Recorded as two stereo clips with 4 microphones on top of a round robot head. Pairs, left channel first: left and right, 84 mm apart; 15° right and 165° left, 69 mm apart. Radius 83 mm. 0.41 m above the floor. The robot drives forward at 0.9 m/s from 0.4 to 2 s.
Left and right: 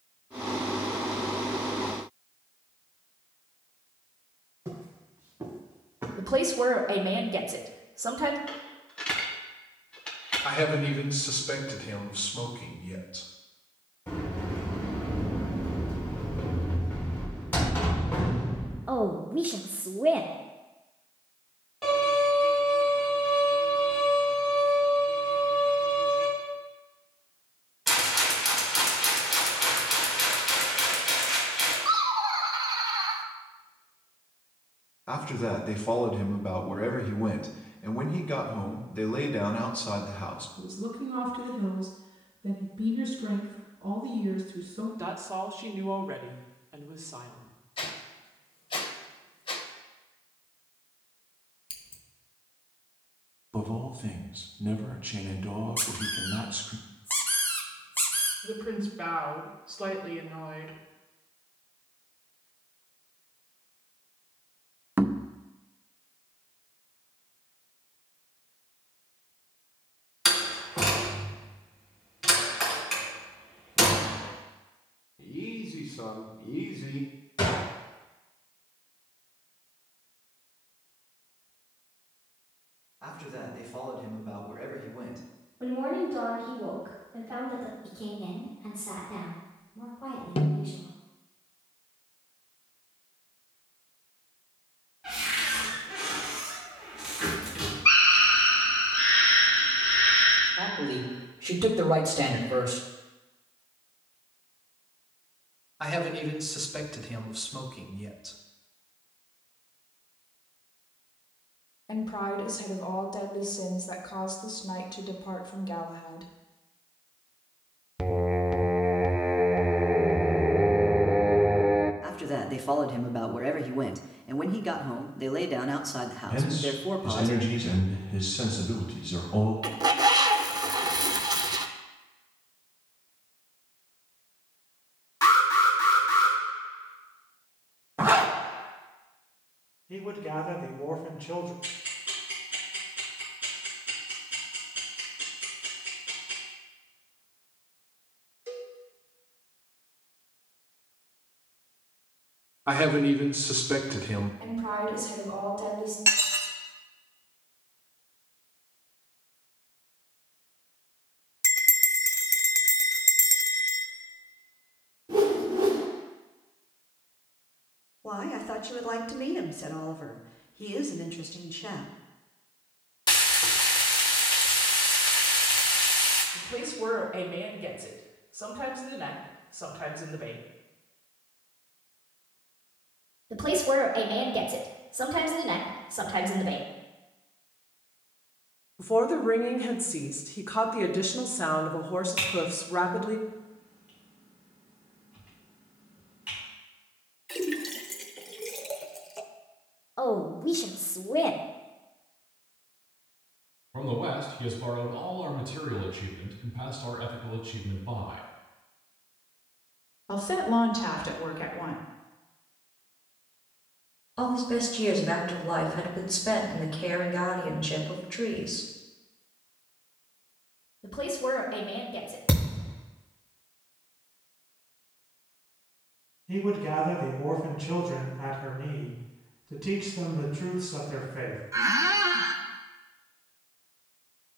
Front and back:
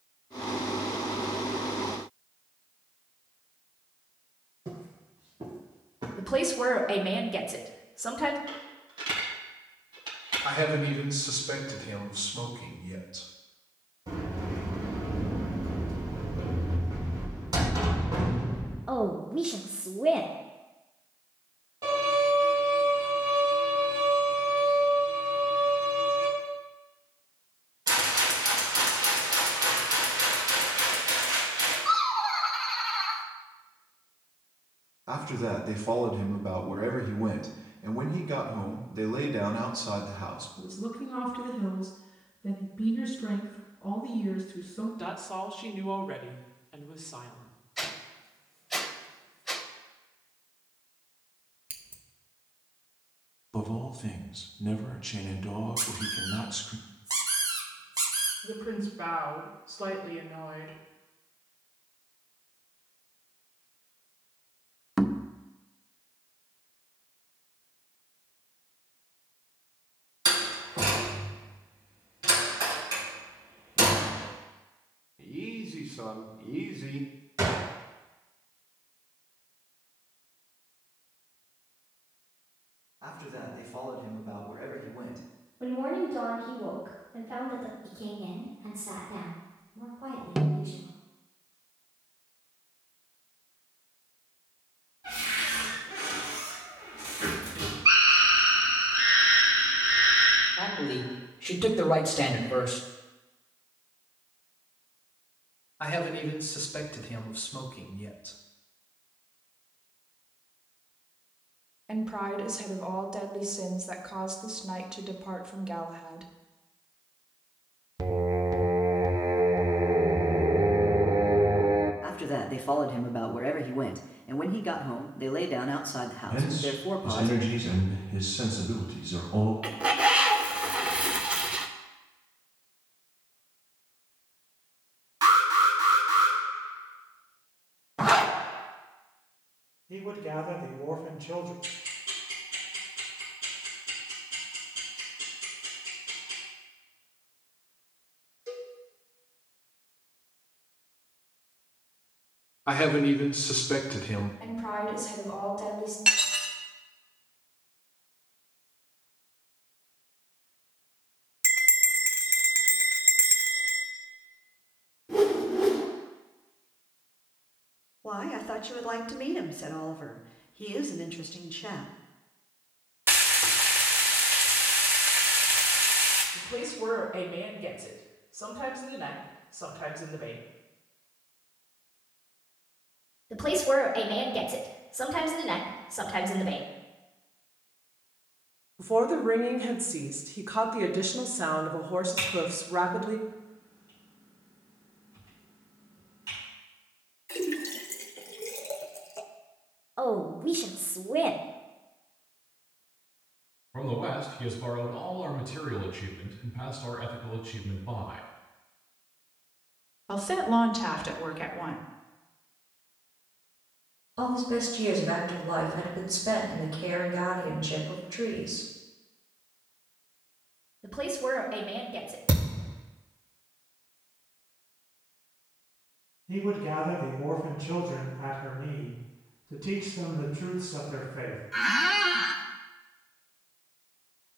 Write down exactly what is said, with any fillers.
The place where a man gets it. Sometimes... I haven't even suspected him of smoking yet. Oh, we shall swear. After that, they followed him about wherever he went, and when he got home, they lay down outside the house. He was looking off to the hills, that had been her strength all the years through so... That's all she knew already, and was silent. Above all things, never chain a dog where he cannot scream. The prince bowed, slightly annoyed. Easy, son, easy. After that, they followed him about wherever he went. When morning dawned, he woke and found that he came in and sat down, more quietly than usual. Happily, she took the right stand at first. I haven't even suspected him of smoking yet. And pride is head of all deadly sins that caused this knight to depart from Galahad. After that, they followed him about wherever he went, and when he got home, they lay down outside the house with their forepaws. His energies and his sensibilities are all... He would gather the orphan children. I haven't even suspected him. And pride is head of all deadly sins. Why, I thought you would like to meet him, said Oliver. He is an interesting chap. The place where a man gets it. Sometimes in the neck, sometimes in the vein. The place where a man gets it. Sometimes in the neck, sometimes in the vein. Before the ringing had ceased, he caught the additional sound of a horse's hoofs rapidly... Oh, we shall swim. From the West, he has borrowed all our material achievement and passed our ethical achievement by. I'll set Lon Taft at work at one. All his best years of active life had been spent in the care and guardianship of trees. The place where a man gets it. He would gather the orphan children at her need, to teach them the truths of their faith.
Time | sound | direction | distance
4.7 | footsteps | 150° right | 3.5 m
6.2 | a woman speaking | 110° right | 1.3 m
8.5 | a dropped coin | 170° left | 1.8 m
10.4 | a man speaking | 160° left | 2.5 m
14.1 | a sliding door | 160° left | 3.5 m
18.9 | a woman speaking | 135° right | 0.8 m
21.8 | a violin | straight behind | 4 m
27.9 | a rattle | straight behind | 3.5 m
31.9 | laughter | 100° right | 1.2 m
35.1 | a man speaking | 160° left | 1.8 m
40.6 | a woman speaking | 85° right | 3 m
45.0 | a woman speaking | 90° right | 1.3 m
47.8 | a whoosh | 75° left | 1.0 m
51.7 | scissors | 100° left | 1.0 m
53.5 | a man speaking | 90° right | 1.3 m
55.8 | a squeak | 155° left | 1.3 m
58.4 | a woman speaking | 165° right | 3 m
65.0 | knocking | 100° right | 0.5 m
70.2 | a door slam | straight behind | 3.5 m
75.2 | a man speaking | 100° left | 1.1 m
77.4 | a gunshot | 130° left | 2 m
83.0 | a man speaking | 175° right | 4 m
85.6 | a woman speaking | 145° right | 3.5 m
87.8 | a woman speaking | 165° left | 3 m
90.4 | a snare drum | 80° left | 0.6 m
95.0 | a cupboard door | 175° right | 3 m
97.8 | a scream | 160° left | 3.5 m
100.6 | a man speaking | 90° right | 1.7 m
105.8 | a man speaking | 5° right | 1.3 m
111.9 | a woman speaking | 90° left | 1.3 m
118.0 | singing | 170° right | 0.5 m
122.0 | a man speaking | straight ahead | 0.8 m
126.3 | a man speaking | 170° left | 1.8 m
129.6 | a bird | 125° right | 0.6 m
135.2 | an alarm | 145° left | 2.5 m
138.0 | a zipper | 115° right | 1.4 m
139.9 | a man speaking | 165° left | 3 m
141.6 | ticking | 160° right | 4 m
148.5 | a cowbell | 155° right | 3 m
152.7 | a man speaking | 55° right | 1.0 m
154.4 | a woman speaking | 95° right | 3.5 m
156.1 | dishes clattering | 120° right | 0.7 m
161.4 | a bell | 125° left | 0.7 m
165.1 | a whoosh | 100° right | 2.5 m
168.0 | a woman speaking | 45° left | 1.3 m
173.1 | frying | 115° left | 1.8 m
176.3 | a woman speaking | 155° right | 3 m
183.3 | a woman speaking | 95° right | 1.8 m
188.8 | a woman speaking | 135° left | 1.3 m
192.2 | typing on a keyboard | 165° right | 4 m
197.3 | a splash | 5° left | 0.9 m
200.0 | a woman speaking | 120° left | 1.1 m
203.7 | a man speaking | 90° right | 3.5 m
210.1 | a woman speaking | 70° left | 1.6 m
214.2 | a woman speaking | 170° left | 4 m
220.8 | a woman speaking | 100° left | 1.5 m
222.3 | a thud | 160° left | 2.5 m
226.3 | a man speaking | 175° right | 4 m
231.5 | a squeak | 110° right | 0.7 m